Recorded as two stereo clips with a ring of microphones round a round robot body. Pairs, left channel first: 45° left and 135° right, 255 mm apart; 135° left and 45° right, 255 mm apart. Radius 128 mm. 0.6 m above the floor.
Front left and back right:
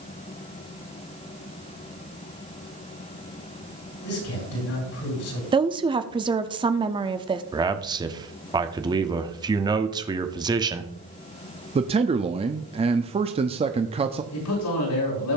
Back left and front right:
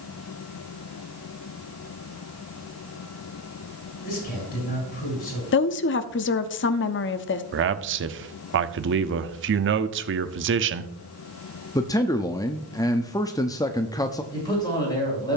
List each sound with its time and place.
4.0 s a man speaking: 80° left, 5 m
5.5 s a woman speaking: 160° left, 0.8 m
7.5 s a man speaking: 65° right, 0.8 m
11.8 s a man speaking: 165° right, 0.6 m
14.3 s a man speaking: 60° left, 6 m